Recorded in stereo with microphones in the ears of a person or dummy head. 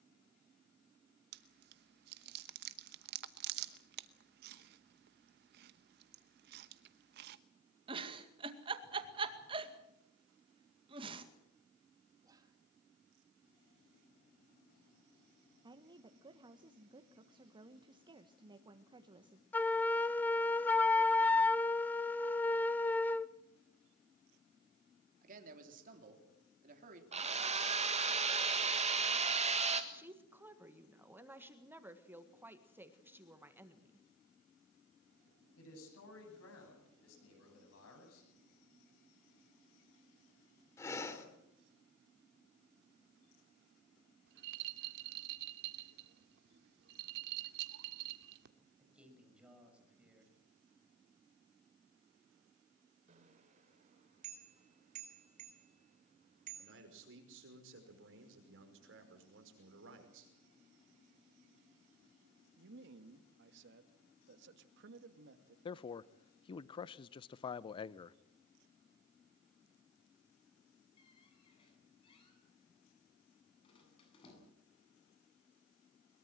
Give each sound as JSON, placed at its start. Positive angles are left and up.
{"t": 1.3, "sound": "chewing", "side_deg": -55, "distance_m": 0.9}
{"t": 7.9, "sound": "a giggle", "side_deg": -30, "distance_m": 2.0}
{"t": 12.2, "sound": "whispering", "side_deg": -20, "distance_m": 2.0}
{"t": 15.6, "sound": "a woman speaking", "side_deg": -25, "distance_m": 1.0}
{"t": 19.5, "sound": "a flute", "side_deg": 10, "distance_m": 0.6}
{"t": 25.2, "sound": "a man speaking", "side_deg": -50, "distance_m": 3.5}
{"t": 27.1, "sound": "a drill", "side_deg": -40, "distance_m": 1.7}
{"t": 29.9, "sound": "a woman speaking", "side_deg": -15, "distance_m": 1.6}
{"t": 35.6, "sound": "a man speaking", "side_deg": 80, "distance_m": 9.5}
{"t": 40.8, "sound": "breathing", "side_deg": 20, "distance_m": 2.5}
{"t": 44.3, "sound": "a rattle", "side_deg": -65, "distance_m": 1.7}
{"t": 48.8, "sound": "a man speaking", "side_deg": -5, "distance_m": 7.0}
{"t": 53.1, "sound": "a bicycle bell", "side_deg": -40, "distance_m": 4.0}
{"t": 56.5, "sound": "a man speaking", "side_deg": -70, "distance_m": 5.5}
{"t": 62.6, "sound": "a man speaking", "side_deg": -65, "distance_m": 2.5}
{"t": 65.7, "sound": "a man speaking", "side_deg": 25, "distance_m": 0.6}
{"t": 71.0, "sound": "a squeak", "side_deg": 35, "distance_m": 9.5}